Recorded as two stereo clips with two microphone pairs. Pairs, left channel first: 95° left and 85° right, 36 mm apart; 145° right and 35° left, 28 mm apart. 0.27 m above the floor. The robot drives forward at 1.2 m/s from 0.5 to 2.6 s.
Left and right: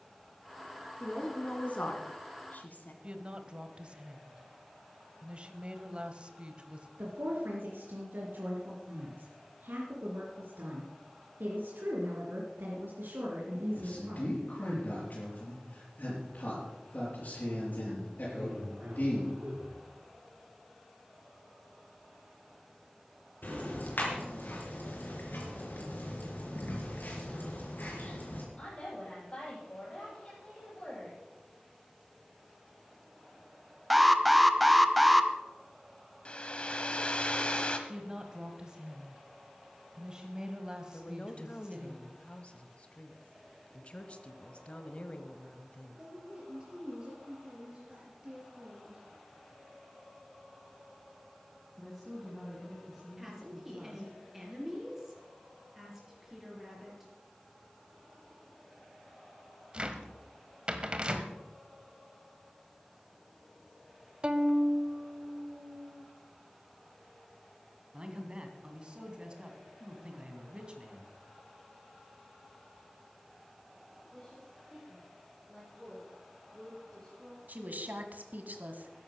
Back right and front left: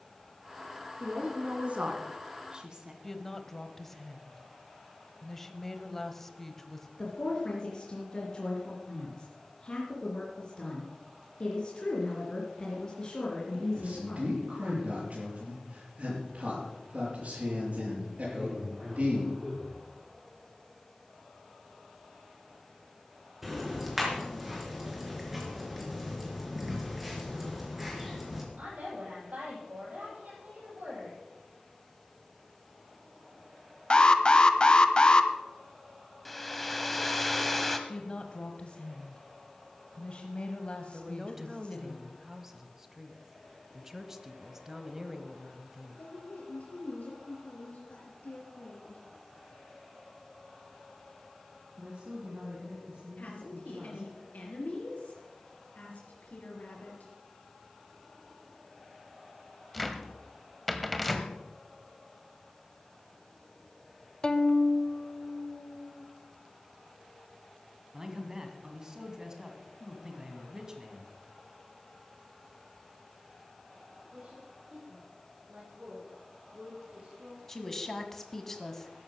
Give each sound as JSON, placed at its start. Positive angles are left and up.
{"t": 1.0, "sound": "a woman speaking", "azimuth_deg": 45, "distance_m": 3.0}
{"t": 3.0, "sound": "a woman speaking", "azimuth_deg": -75, "distance_m": 1.1}
{"t": 7.0, "sound": "a woman speaking", "azimuth_deg": -85, "distance_m": 3.5}
{"t": 13.7, "sound": "a man speaking", "azimuth_deg": 55, "distance_m": 6.0}
{"t": 18.3, "sound": "a man speaking", "azimuth_deg": -45, "distance_m": 6.0}
{"t": 23.4, "sound": "ticking", "azimuth_deg": 120, "distance_m": 4.0}
{"t": 28.6, "sound": "a woman speaking", "azimuth_deg": 40, "distance_m": 8.5}
{"t": 33.9, "sound": "an alarm", "azimuth_deg": -175, "distance_m": 0.8}
{"t": 36.2, "sound": "a hair dryer", "azimuth_deg": 130, "distance_m": 1.3}
{"t": 37.9, "sound": "a woman speaking", "azimuth_deg": -140, "distance_m": 1.2}
{"t": 40.9, "sound": "a woman speaking", "azimuth_deg": 95, "distance_m": 1.1}
{"t": 46.0, "sound": "a woman speaking", "azimuth_deg": -145, "distance_m": 4.5}
{"t": 51.8, "sound": "a woman speaking", "azimuth_deg": 5, "distance_m": 3.0}
{"t": 53.2, "sound": "a woman speaking", "azimuth_deg": -165, "distance_m": 4.5}
{"t": 59.7, "sound": "a cupboard door", "azimuth_deg": -60, "distance_m": 1.2}
{"t": 64.2, "sound": "a violin", "azimuth_deg": -115, "distance_m": 0.8}
{"t": 67.9, "sound": "a man speaking", "azimuth_deg": -25, "distance_m": 2.0}
{"t": 74.1, "sound": "a woman speaking", "azimuth_deg": 25, "distance_m": 5.0}
{"t": 77.5, "sound": "a woman speaking", "azimuth_deg": -70, "distance_m": 1.7}